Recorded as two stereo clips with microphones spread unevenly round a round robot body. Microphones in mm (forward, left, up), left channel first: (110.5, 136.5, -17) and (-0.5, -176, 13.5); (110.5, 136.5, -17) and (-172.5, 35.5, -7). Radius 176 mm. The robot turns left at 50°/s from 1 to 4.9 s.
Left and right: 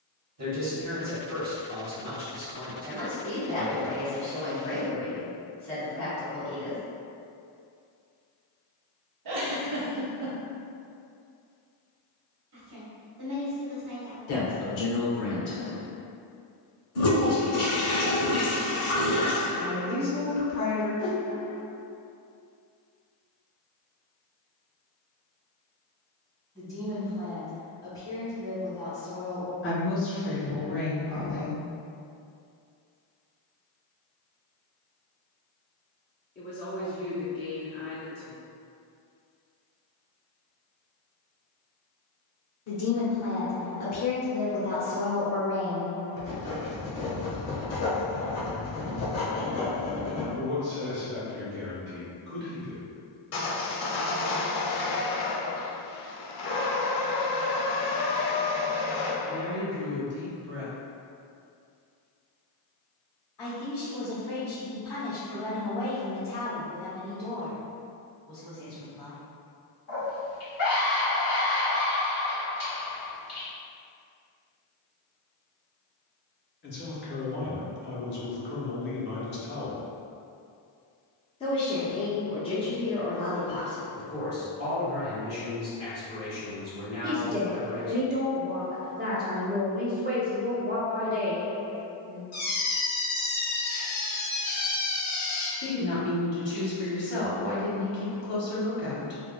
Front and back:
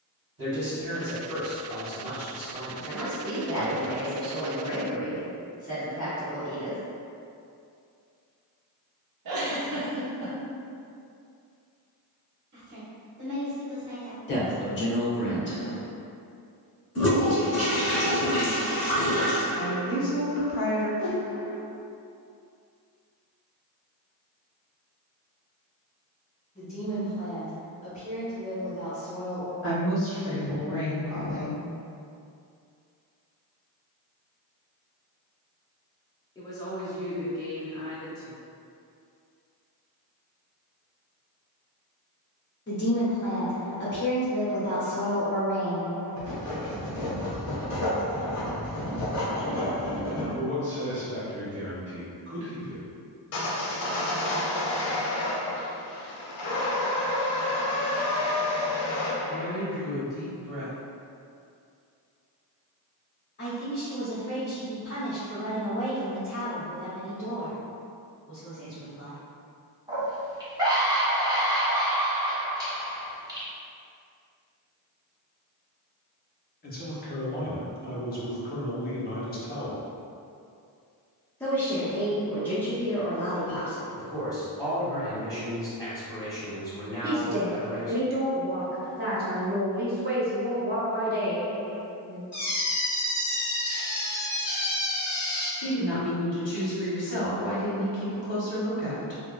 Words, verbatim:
Their disappearance at first caused much disquiet. I might speed it up in ways of showing bravery, said the practical Edith. Death of General Grant. Are these all proprietors? The demon plant, appearing to live without soil. I muss fatal rain coming. It was always you that gave an island to... The demon plant, appearing to live without soil or rain. But what satisfactory guarantee could he give? Mary drew a deep breath. I think she was afraid she'd be punished for running away from the tower without any door, was Jose's reply. In South Carolina, I was with Colonel Leonidas Tower. So was champagne, or ginger beer, or lollipops. Of course, all of our ambitions, aspirations were now... He's dead, uh, and he don't walk. That I know. Leastways, he won't walk by day. He did not mean you to choose for yourself. Why didn't he keep a closer lookout?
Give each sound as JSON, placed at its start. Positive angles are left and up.
{"t": 0.4, "sound": "a man speaking", "azimuth_deg": -110, "distance_m": 1.7}
{"t": 2.8, "sound": "a woman speaking", "azimuth_deg": 170, "distance_m": 1.7}
{"t": 9.2, "sound": "a giggle", "azimuth_deg": -135, "distance_m": 0.7}
{"t": 12.5, "sound": "a woman speaking", "azimuth_deg": -125, "distance_m": 1.0}
{"t": 14.3, "sound": "a man speaking", "azimuth_deg": 65, "distance_m": 1.1}
{"t": 16.9, "sound": "a toilet flushing", "azimuth_deg": 70, "distance_m": 1.8}
{"t": 19.5, "sound": "a woman speaking", "azimuth_deg": 65, "distance_m": 1.8}
{"t": 21.0, "sound": "a whoosh", "azimuth_deg": 50, "distance_m": 0.8}
{"t": 26.6, "sound": "a woman speaking", "azimuth_deg": 20, "distance_m": 1.3}
{"t": 29.6, "sound": "a woman speaking", "azimuth_deg": 40, "distance_m": 1.8}
{"t": 36.4, "sound": "a woman speaking", "azimuth_deg": 85, "distance_m": 0.7}
{"t": 42.7, "sound": "a woman speaking", "azimuth_deg": 60, "distance_m": 1.3}
{"t": 46.2, "sound": "writing", "azimuth_deg": 55, "distance_m": 1.3}
{"t": 50.4, "sound": "a man speaking", "azimuth_deg": -125, "distance_m": 1.1}
{"t": 53.3, "sound": "sawing", "azimuth_deg": 40, "distance_m": 0.7}
{"t": 59.2, "sound": "a woman speaking", "azimuth_deg": -65, "distance_m": 0.9}
{"t": 63.4, "sound": "a man speaking", "azimuth_deg": 75, "distance_m": 1.6}
{"t": 69.9, "sound": "a scream", "azimuth_deg": 125, "distance_m": 1.4}
{"t": 76.6, "sound": "a man speaking", "azimuth_deg": 50, "distance_m": 0.7}
{"t": 81.4, "sound": "a woman speaking", "azimuth_deg": 85, "distance_m": 0.7}
{"t": 84.0, "sound": "a man speaking", "azimuth_deg": 90, "distance_m": 1.8}
{"t": 87.0, "sound": "a woman speaking", "azimuth_deg": -145, "distance_m": 0.7}
{"t": 92.3, "sound": "a squeak", "azimuth_deg": 70, "distance_m": 1.5}
{"t": 95.6, "sound": "a woman speaking", "azimuth_deg": 30, "distance_m": 1.0}